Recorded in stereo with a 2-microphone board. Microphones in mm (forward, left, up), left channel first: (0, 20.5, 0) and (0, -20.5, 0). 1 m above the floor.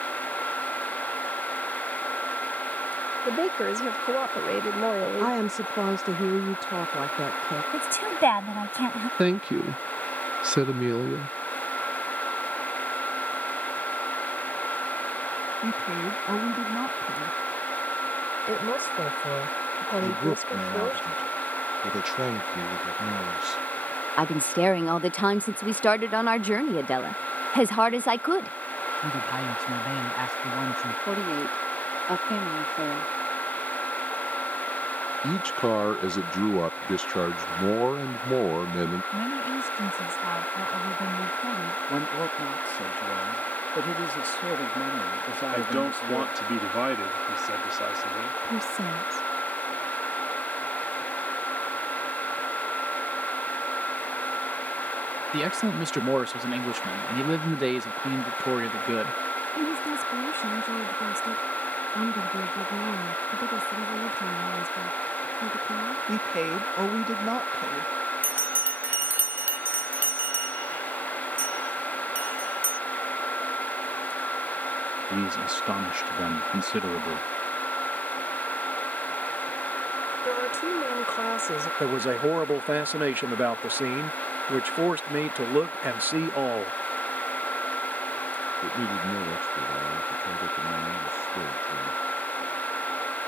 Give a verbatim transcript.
The Bakers have cooperated loyally. I am surprised to hear you talk like that, Kit. It's too bad that I can't help. Thank you, said Amelia. We paid, or we did not pay. It must therefore, upon equals conversion, with a tranquil of nerves. I've been staring all the time since we started on our journey, Adela, as hard as I could. Other pilots in vain asked the one from forty-eight. A family affair. Each car, as it drew up, discharged more and more men. Many instances have, however, been reported. One ought not, said Joanne, but it is a sort of memory. As I, I don't want to be divided, he said decisively. Percent. The excellent Mister Morris was an Englishman, and he lived in the days of Queen Victoria the Good. In his desperation, George boasted, I'm going to be a big man, the biggest that ever lived here in Harrisburg. He declared. We paid, or we did not pay. These astonished them considerably. There are two main classes. There was a horrible fascination about the scene, which forced me to look and see all. It needed no extra eye to tell that the man was still true.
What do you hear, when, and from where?
3.2 s a woman speaking: 10° left (ahead or behind)
5.2 s a woman speaking: 5° left (ahead or behind)
7.7 s a woman speaking: 60° left (ahead or behind)
9.2 s a woman speaking: 30° right (ahead or behind)
15.6 s a woman speaking: 20° right (ahead or behind)
18.5 s a woman speaking: 55° left (ahead or behind)
20.0 s a man speaking: 20° right (ahead or behind)
24.2 s a woman speaking: 40° left (ahead or behind)
29.0 s a man speaking: 20° left (ahead or behind)
31.1 s a woman speaking: 35° left (ahead or behind)
35.2 s a man speaking: 25° left (ahead or behind)
39.1 s a woman speaking: 85° left
41.9 s a man speaking: 50° left (ahead or behind)
45.5 s a man speaking: 20° right (ahead or behind)
48.4 s a woman speaking: 10° left (ahead or behind)
55.3 s a man speaking: 10° right (ahead or behind)
59.5 s a woman speaking: 80° left
66.1 s a woman speaking: 5° right (ahead or behind)
68.2 s a bell: 60° right (ahead or behind)
75.1 s a man speaking: 35° right (ahead or behind)
80.2 s a woman speaking: 80° left
81.8 s a man speaking: 50° right (ahead or behind)
88.6 s a man speaking: 75° left (ahead or behind)